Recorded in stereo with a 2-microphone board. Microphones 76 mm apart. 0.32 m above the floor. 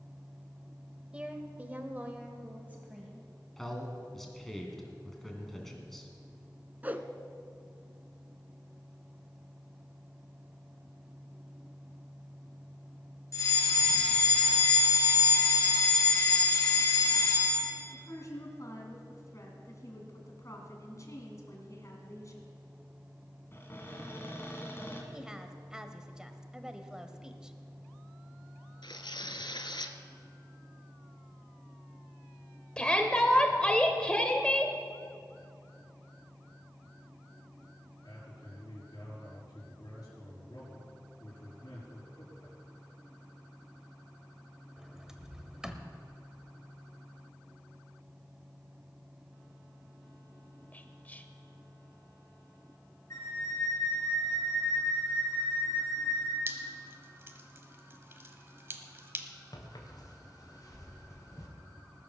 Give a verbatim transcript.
Here, the young lawyer moves free. Hell is paved with good intentions. Ready flow of speech. Ten dollars? Are you kidding me? After they leave down onto the grass or rubble, which was meant for footpath. H.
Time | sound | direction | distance
1.1 | a woman speaking | 15° right (ahead or behind) | 1.3 m
3.6 | a man speaking | 5° left (ahead or behind) | 2.5 m
6.8 | a whoosh | 25° right (ahead or behind) | 0.7 m
13.3 | a fire alarm | 45° left (ahead or behind) | 3.5 m
17.9 | a woman speaking | 45° left (ahead or behind) | 3 m
23.5 | a cupboard door | 30° left (ahead or behind) | 2.5 m
25.1 | a woman speaking | 10° right (ahead or behind) | 1.1 m
28.8 | tearing paper | 90° left | 1.0 m
32.8 | a shout | 15° left (ahead or behind) | 1.0 m
38.0 | a man speaking | 55° left (ahead or behind) | 5.5 m
44.8 | a sliding door | 5° right (ahead or behind) | 1.0 m
50.7 | whispering | 20° left (ahead or behind) | 1.0 m
53.1 | a flute | 40° left (ahead or behind) | 4 m
56.5 | dripping | 30° right (ahead or behind) | 1.1 m
59.5 | footsteps | 55° left (ahead or behind) | 3 m